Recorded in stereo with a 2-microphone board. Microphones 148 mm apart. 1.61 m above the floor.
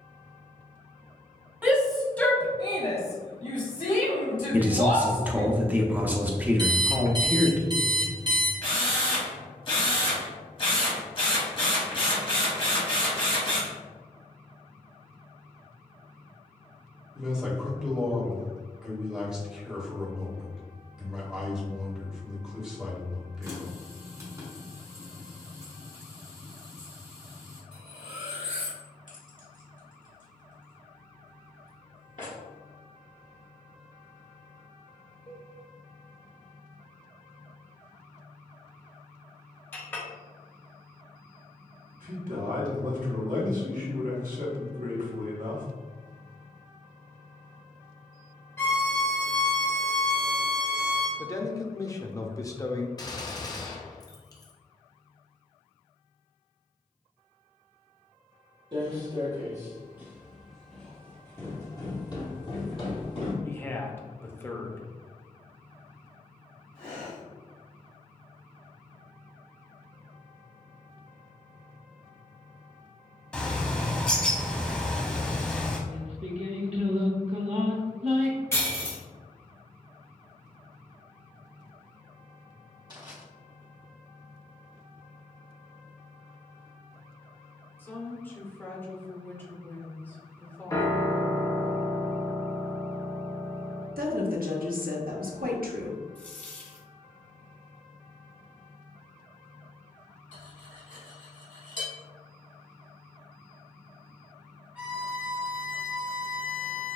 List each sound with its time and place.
1.6 s a shout: 10° right (ahead or behind), 1.2 m; by 5.5 s 80° left, 3 m
4.5 s a man speaking: 10° right (ahead or behind), 0.7 m
6.6 s an alarm clock: 30° right (ahead or behind), 0.8 m
8.6 s a drill: 35° left (ahead or behind), 1.3 m
17.1 s a man speaking: 5° right (ahead or behind), 1.1 m
23.4 s a running tap: 20° right (ahead or behind), 0.9 m
27.7 s cutlery clinking: 65° right (ahead or behind), 1.9 m
29.1 s keys jangling: 65° left (ahead or behind), 1.7 m
35.3 s a cowbell: 35° left (ahead or behind), 1.0 m
39.7 s a clink: 15° left (ahead or behind), 0.8 m
42.0 s a man speaking: 65° right (ahead or behind), 1.2 m
48.6 s a violin: 20° left (ahead or behind), 1.4 m
51.2 s a man speaking: 20° left (ahead or behind), 0.5 m
53.0 s a gunshot: 25° left (ahead or behind), 0.6 m
58.7 s footsteps: 35° right (ahead or behind), 1.9 m; by 63.3 s 45° left (ahead or behind), 2.5 m
63.4 s a man speaking: 15° left (ahead or behind), 0.6 m
66.8 s breathing: 70° left (ahead or behind), 1.8 m
73.3 s a bird: 5° left (ahead or behind), 0.7 m
75.9 s singing: 45° right (ahead or behind), 0.9 m
78.5 s breaking glass: 15° left (ahead or behind), 0.8 m
82.9 s crushing: 30° right (ahead or behind), 1.3 m
87.8 s a woman speaking: 15° left (ahead or behind), 0.9 m
90.7 s a piano: 25° left (ahead or behind), 0.9 m
94.0 s a woman speaking: 80° right, 0.8 m
96.2 s a dropped coin: 10° left (ahead or behind), 1.2 m
100.3 s cutlery clinking: 65° left (ahead or behind), 2.0 m
104.8 s a violin: 10° right (ahead or behind), 1.4 m